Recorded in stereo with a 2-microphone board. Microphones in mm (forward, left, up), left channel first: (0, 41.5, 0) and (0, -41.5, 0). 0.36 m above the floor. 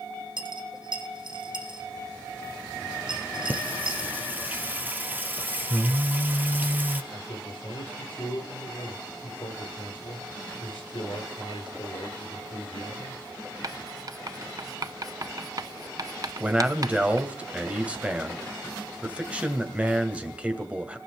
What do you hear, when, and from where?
0.4 s a dropped coin: 70° right (ahead or behind), 2.5 m
3.5 s singing: 20° right (ahead or behind), 2 m
7.1 s a man speaking: 70° left (ahead or behind), 8.5 m
13.6 s writing: 45° right (ahead or behind), 0.6 m
16.4 s a man speaking: 15° right (ahead or behind), 2.0 m